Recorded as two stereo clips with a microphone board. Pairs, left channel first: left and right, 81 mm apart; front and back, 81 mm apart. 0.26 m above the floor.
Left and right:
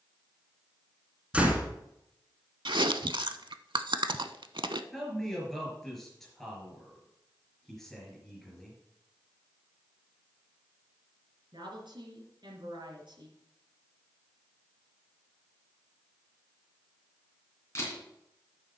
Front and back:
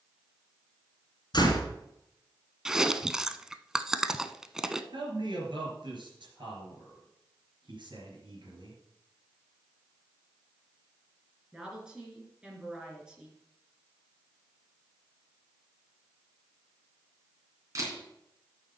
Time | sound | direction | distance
1.3 | a door slam | 15° right | 2 m
2.6 | chewing | 95° right | 0.5 m
4.9 | a man speaking | 175° left | 4 m
11.5 | a woman speaking | 100° right | 3 m
17.8 | a camera shutter | 140° left | 3 m